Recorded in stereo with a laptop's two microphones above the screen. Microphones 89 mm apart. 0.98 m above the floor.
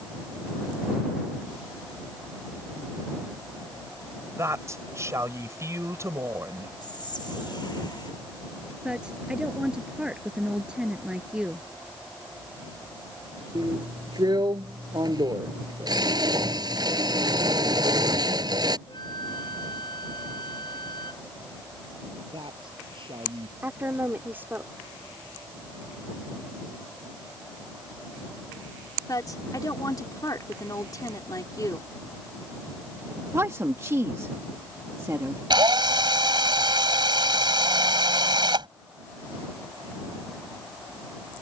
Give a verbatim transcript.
That shall ye feel to morn. But I don't want to part with an old tenant like you. Drill on door. That shall ye... After a moment he spoke. But I don't want to part with an old tenant like you. Try some cheese, said Oak.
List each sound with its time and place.
4.4 s a woman speaking: 30° right (ahead or behind)
6.8 s whispering: 55° left (ahead or behind)
8.8 s a woman speaking: 10° right (ahead or behind)
13.6 s a drill: 50° right (ahead or behind)
18.9 s a flute: 60° left (ahead or behind)
22.3 s a woman speaking: 65° right (ahead or behind)
23.6 s a woman speaking: 25° right (ahead or behind)
29.1 s a woman speaking: 40° left (ahead or behind)
33.3 s a woman speaking: 30° right (ahead or behind)
35.5 s a drill: 55° right (ahead or behind)